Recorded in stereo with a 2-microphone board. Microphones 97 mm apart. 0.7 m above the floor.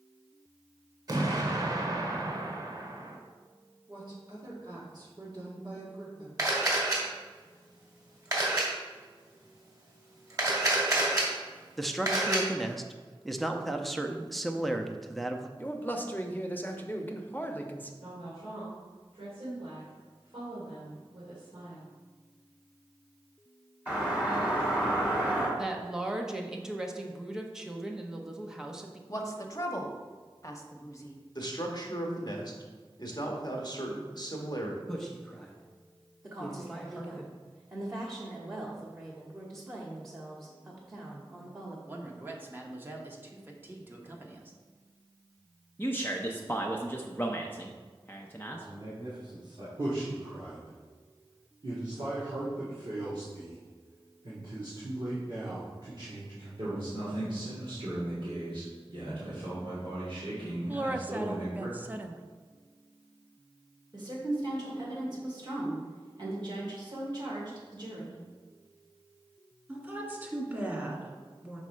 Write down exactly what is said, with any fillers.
What other acts were done by Agrippa? The structure of the nest is not without a certain similarity to that of... You're blustering here this afternoon can hardly conceive... Jean Valjean, dressed in black, followed them with a smile. That large and interesting brood of children in the little house at the... What's the trouble? Asked the Woozy. The structure of the nest is not without a certain similarity. Oh, she cried. The consul looked up, and the fashion and wealth of Raymond were displaying themselves uptown on the boulevard. One regrets Mademoiselle is too fatigued to accompany us. You sure this spy wasn't just romancing? Harrington asked. A magnificent sight. Oh, she cried. It is thy heart that fails thee, and 'tis too late now to change it. There was nothing sinister in the gaze, yet I felt my body shaking. Laura sat on her bed suddenly. The circumstantial evidence was strong, and the judge so charged the jury. Well, that's too bad.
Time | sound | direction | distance
1.1 | an explosion | 40° right (ahead or behind) | 1.0 m
3.9 | a woman speaking | 50° right (ahead or behind) | 2.0 m
6.4 | a camera shutter | 40° right (ahead or behind) | 2.0 m
11.8 | a man speaking | centre (ahead or behind) | 0.5 m
15.6 | a man speaking | 20° left (ahead or behind) | 0.8 m
18.0 | a woman speaking | 70° right (ahead or behind) | 2.5 m
23.9 | a doorbell | 15° right (ahead or behind) | 2.5 m
25.6 | a woman speaking | 5° right (ahead or behind) | 0.8 m
29.1 | a woman speaking | 30° left (ahead or behind) | 0.9 m
31.4 | a man speaking | 45° left (ahead or behind) | 1.2 m
34.9 | a man speaking | 5° left (ahead or behind) | 0.8 m
36.2 | a woman speaking | 40° right (ahead or behind) | 1.3 m
41.9 | a man speaking | 20° right (ahead or behind) | 1.1 m
45.8 | a man speaking | 20° left (ahead or behind) | 0.6 m
48.4 | a man speaking | 50° right (ahead or behind) | 3 m
49.8 | a man speaking | 55° right (ahead or behind) | 1.8 m
56.6 | a man speaking | 60° right (ahead or behind) | 2 m
60.7 | a woman speaking | 20° right (ahead or behind) | 0.6 m
63.9 | a woman speaking | 50° right (ahead or behind) | 2.5 m
69.7 | a woman speaking | 20° right (ahead or behind) | 1.9 m